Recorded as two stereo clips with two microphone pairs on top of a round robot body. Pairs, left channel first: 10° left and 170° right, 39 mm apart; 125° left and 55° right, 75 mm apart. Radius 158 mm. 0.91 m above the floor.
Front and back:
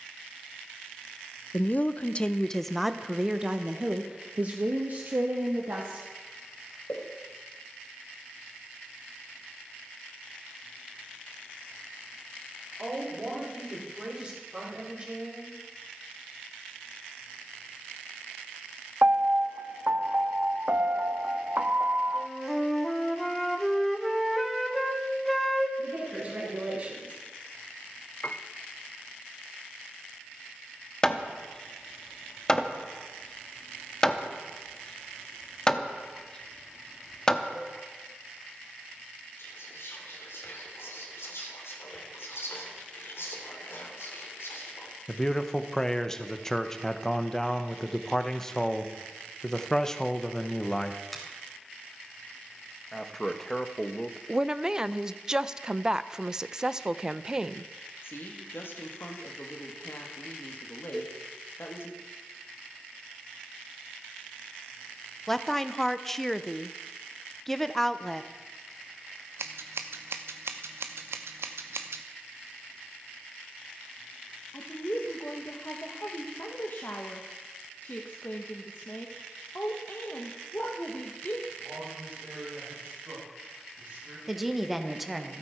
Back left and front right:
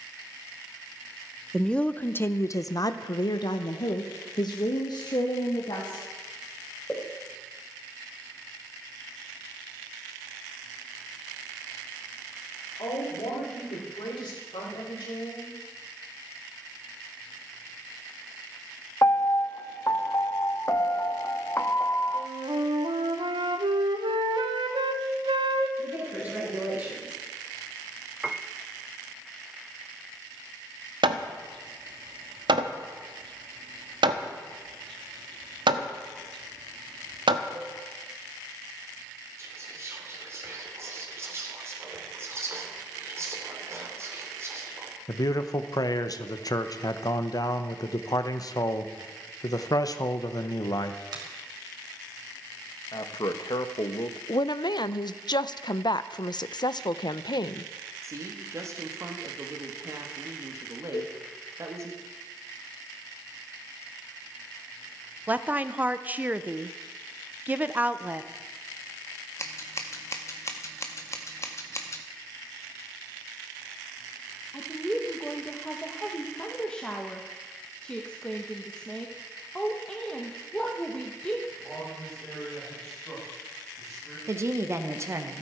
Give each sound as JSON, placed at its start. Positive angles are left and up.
{"t": 1.5, "sound": "a woman speaking", "azimuth_deg": 35, "distance_m": 0.9}
{"t": 6.9, "sound": "a pop", "azimuth_deg": 45, "distance_m": 2.5}
{"t": 12.8, "sound": "a woman speaking", "azimuth_deg": 130, "distance_m": 4.0}
{"t": 19.0, "sound": "a piano", "azimuth_deg": 180, "distance_m": 0.7}
{"t": 22.1, "sound": "a flute", "azimuth_deg": -75, "distance_m": 1.2}
{"t": 25.8, "sound": "a woman speaking", "azimuth_deg": -120, "distance_m": 9.0}
{"t": 28.2, "sound": "a piano", "azimuth_deg": 0, "distance_m": 1.0}
{"t": 31.0, "sound": "hammering", "azimuth_deg": -60, "distance_m": 1.0}
{"t": 37.5, "sound": "a cowbell", "azimuth_deg": -105, "distance_m": 5.5}
{"t": 39.4, "sound": "whispering", "azimuth_deg": 0, "distance_m": 3.0}
{"t": 45.1, "sound": "a man speaking", "azimuth_deg": 90, "distance_m": 0.8}
{"t": 51.1, "sound": "a finger snap", "azimuth_deg": -80, "distance_m": 4.5}
{"t": 52.9, "sound": "a man speaking", "azimuth_deg": 90, "distance_m": 0.9}
{"t": 54.3, "sound": "a woman speaking", "azimuth_deg": 125, "distance_m": 0.6}
{"t": 58.0, "sound": "a woman speaking", "azimuth_deg": -10, "distance_m": 2.0}
{"t": 60.9, "sound": "a cowbell", "azimuth_deg": 90, "distance_m": 0.7}
{"t": 65.3, "sound": "a woman speaking", "azimuth_deg": -80, "distance_m": 0.9}
{"t": 69.4, "sound": "scissors", "azimuth_deg": 175, "distance_m": 0.6}
{"t": 74.5, "sound": "a woman speaking", "azimuth_deg": 45, "distance_m": 1.4}
{"t": 81.5, "sound": "a man speaking", "azimuth_deg": -140, "distance_m": 9.5}
{"t": 84.3, "sound": "a woman speaking", "azimuth_deg": -90, "distance_m": 1.5}